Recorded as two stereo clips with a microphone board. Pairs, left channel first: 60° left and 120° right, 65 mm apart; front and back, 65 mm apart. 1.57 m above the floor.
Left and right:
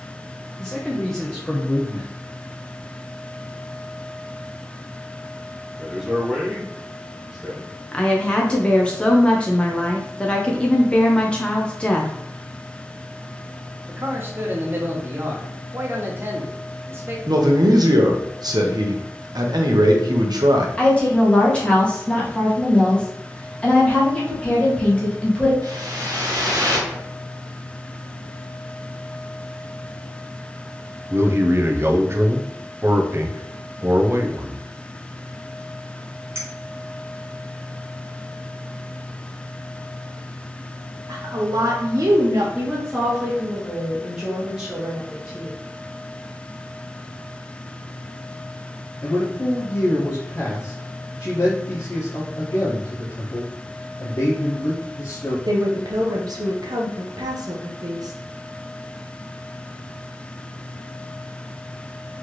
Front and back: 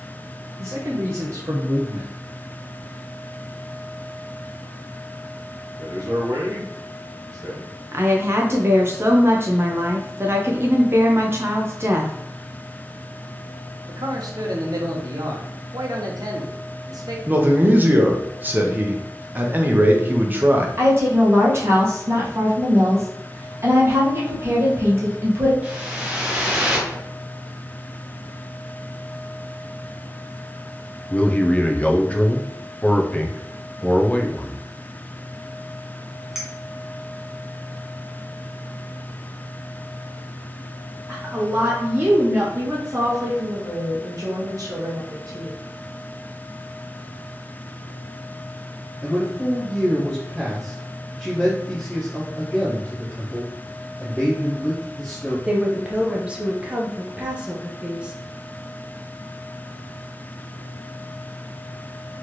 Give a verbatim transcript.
The second reason is for movement. That is our way. Say. I have had to bear so much in my life that I could even bear my child's death. The car stood in the middle of the yard, quite unattended. Nothing easier, said he. At any rate, he would try. I have taken a large house not far from the mills, and I am having it prepared and painted and put... Will he read a yellow journal, or a pink, or a white one? A lot you know. He would softly come over and join the children at the tea. And when a full year was past, she led Theseus up again to the temple and bade him lift the stone. They were the pilgrims who had come from the Passover feast.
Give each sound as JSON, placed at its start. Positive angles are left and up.
{"t": 0.6, "sound": "a man speaking", "azimuth_deg": 145, "distance_m": 0.8}
{"t": 5.8, "sound": "a man speaking", "azimuth_deg": 155, "distance_m": 1.7}
{"t": 7.9, "sound": "a woman speaking", "azimuth_deg": 135, "distance_m": 0.6}
{"t": 13.9, "sound": "a man speaking", "azimuth_deg": -175, "distance_m": 1.0}
{"t": 17.3, "sound": "a man speaking", "azimuth_deg": -115, "distance_m": 0.8}
{"t": 20.8, "sound": "a woman speaking", "azimuth_deg": 135, "distance_m": 1.5}
{"t": 25.6, "sound": "a whoosh", "azimuth_deg": -110, "distance_m": 1.5}
{"t": 31.1, "sound": "a man speaking", "azimuth_deg": -70, "distance_m": 0.6}
{"t": 36.4, "sound": "a clink", "azimuth_deg": -105, "distance_m": 1.1}
{"t": 41.1, "sound": "a woman speaking", "azimuth_deg": -125, "distance_m": 0.8}
{"t": 42.5, "sound": "a woman speaking", "azimuth_deg": 160, "distance_m": 1.0}
{"t": 49.0, "sound": "a man speaking", "azimuth_deg": 85, "distance_m": 1.5}
{"t": 55.5, "sound": "a woman speaking", "azimuth_deg": -105, "distance_m": 1.0}